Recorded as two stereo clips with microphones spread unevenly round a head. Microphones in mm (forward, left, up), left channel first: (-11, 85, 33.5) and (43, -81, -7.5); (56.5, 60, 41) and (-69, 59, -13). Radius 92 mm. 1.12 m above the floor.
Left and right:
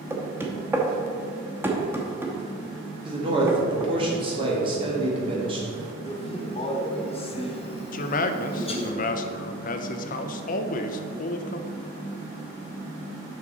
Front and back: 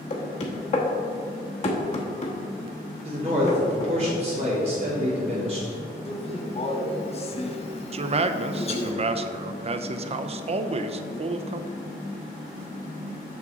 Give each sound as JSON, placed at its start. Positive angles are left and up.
{"t": 0.1, "sound": "knocking", "azimuth_deg": 10, "distance_m": 0.9}
{"t": 3.0, "sound": "a man speaking", "azimuth_deg": -135, "distance_m": 1.6}
{"t": 6.0, "sound": "a man speaking", "azimuth_deg": 45, "distance_m": 1.2}
{"t": 7.9, "sound": "a man speaking", "azimuth_deg": 160, "distance_m": 0.5}